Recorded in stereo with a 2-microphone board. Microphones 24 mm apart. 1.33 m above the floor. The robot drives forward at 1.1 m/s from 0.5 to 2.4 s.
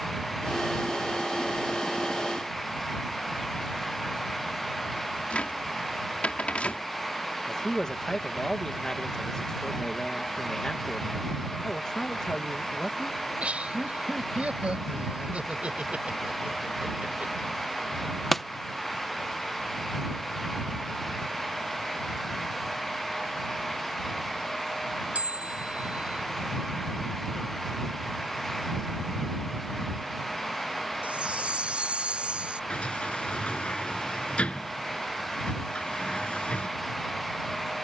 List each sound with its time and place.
5.3 s a cupboard door: 80° left
7.5 s a man speaking: 30° left (ahead or behind)
13.2 s laughter: 75° right (ahead or behind)
18.3 s a pop: 10° left (ahead or behind)
25.1 s a bell: 75° right (ahead or behind)
31.0 s a chime: 70° right (ahead or behind)
32.7 s a sliding door: 65° left (ahead or behind)